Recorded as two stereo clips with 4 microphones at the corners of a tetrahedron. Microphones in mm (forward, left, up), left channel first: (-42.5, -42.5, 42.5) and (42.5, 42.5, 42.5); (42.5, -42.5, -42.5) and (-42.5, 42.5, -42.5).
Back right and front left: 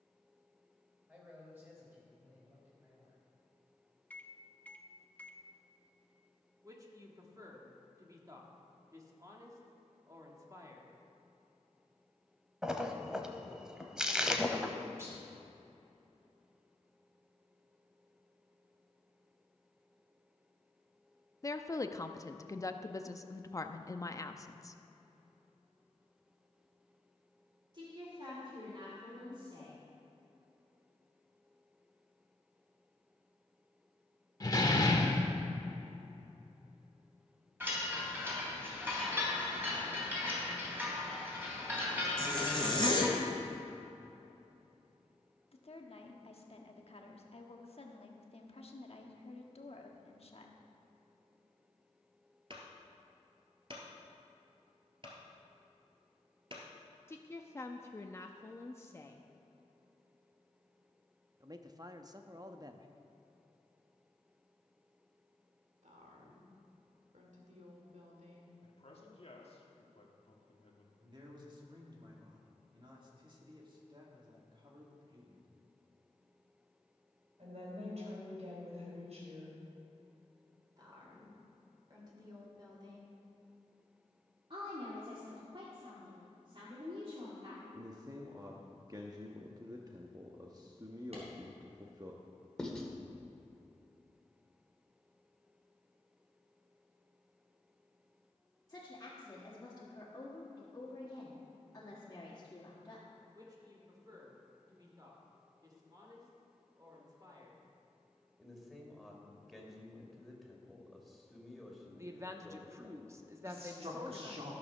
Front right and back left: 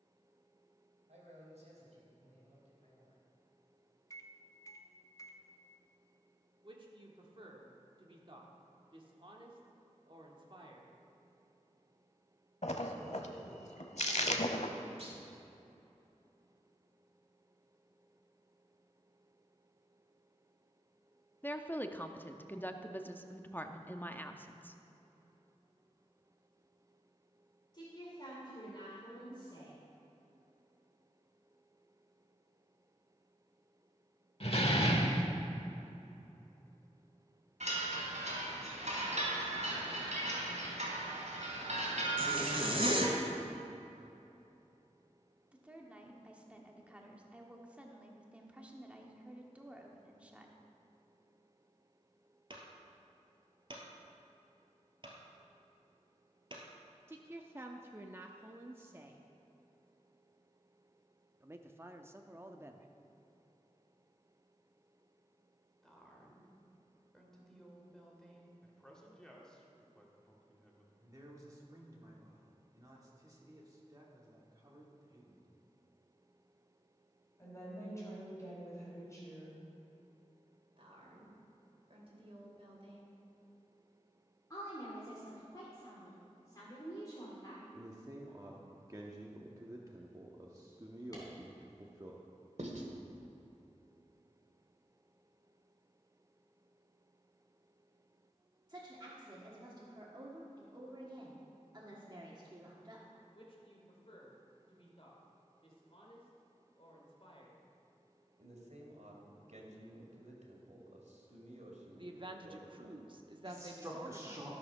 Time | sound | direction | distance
1.1 | a man speaking | 120° left | 4 m
4.1 | a microwave | 70° right | 0.7 m
6.6 | a man speaking | 100° left | 1.5 m
12.6 | a splash | 40° right | 0.8 m
15.0 | a clunk | 110° left | 2.5 m
21.4 | a woman speaking | 100° right | 0.5 m
27.7 | a woman speaking | straight ahead | 2.5 m
34.4 | a door slam | 75° right | 1.1 m
37.6 | a chime | 120° left | 3 m
42.2 | a zipper | 175° left | 1.4 m
45.5 | a woman speaking | 150° right | 1.3 m
52.5 | a clunk | 90° left | 2 m
57.1 | a woman speaking | straight behind | 0.5 m
61.4 | a man speaking | 80° left | 0.6 m
65.8 | a woman speaking | 40° left | 1.9 m
68.6 | a man speaking | 130° right | 1.7 m
71.0 | a man speaking | 85° left | 1.8 m
77.4 | a woman speaking | 20° left | 4 m
80.8 | a woman speaking | 100° left | 3 m
84.5 | a woman speaking | 10° left | 1.9 m
87.7 | a man speaking | 90° left | 0.8 m
91.1 | a clap | 15° left | 3.5 m
92.6 | writing | 140° left | 1.4 m
98.7 | a woman speaking | 175° left | 1.4 m
103.3 | a man speaking | 10° right | 2 m
108.4 | a man speaking | 135° left | 2 m
111.9 | a woman speaking | 105° left | 0.9 m
113.5 | a man speaking | 75° left | 1.4 m